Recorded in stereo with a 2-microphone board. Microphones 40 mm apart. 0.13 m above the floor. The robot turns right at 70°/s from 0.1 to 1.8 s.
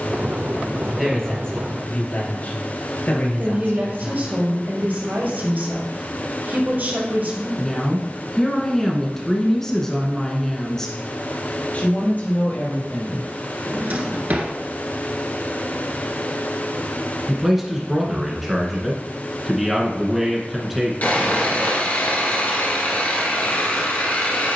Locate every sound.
0.9 s a man speaking: 10° right, 2.5 m; by 4.3 s 50° left, 2.5 m
3.4 s a woman speaking: 55° right (ahead or behind), 3.5 m
7.6 s a woman speaking: 10° left (ahead or behind), 1.2 m
11.7 s a woman speaking: 50° left (ahead or behind), 2.5 m
13.7 s a drawer: 45° right (ahead or behind), 1.0 m
17.3 s a man speaking: 5° right (ahead or behind), 1.2 m
21.0 s sawing: 50° left (ahead or behind), 1.4 m